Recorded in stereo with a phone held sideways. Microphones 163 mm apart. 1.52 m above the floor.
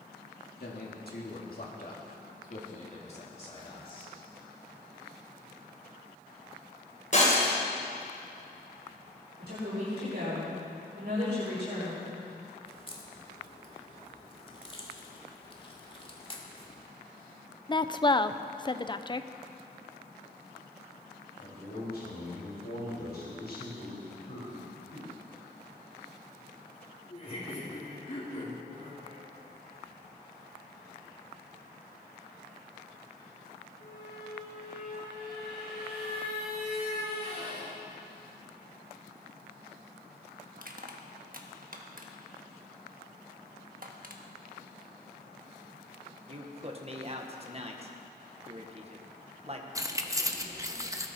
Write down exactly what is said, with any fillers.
Gently into your flapjack, working your hips side to side hands. It took a week to go, another to return. That's well, said the doctor. You put me out tonight, he repeated, like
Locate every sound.
0.6 s a man speaking: 70° left (ahead or behind), 2.5 m; by 4.1 s 30° left (ahead or behind), 2.5 m
7.1 s breaking glass: 45° left (ahead or behind), 3 m
9.4 s a woman speaking: 65° right (ahead or behind), 6.5 m
12.7 s a crack: 30° left (ahead or behind), 1.7 m
17.7 s a woman speaking: 25° left (ahead or behind), 0.5 m
21.4 s a man speaking: 70° left (ahead or behind), 5 m
27.1 s laughter: 45° left (ahead or behind), 3 m
33.8 s a squeak: 75° left (ahead or behind), 7 m
40.5 s crushing: 55° right (ahead or behind), 1.3 m
46.3 s a man speaking: 35° right (ahead or behind), 1.5 m
49.8 s keys jangling: 20° right (ahead or behind), 0.9 m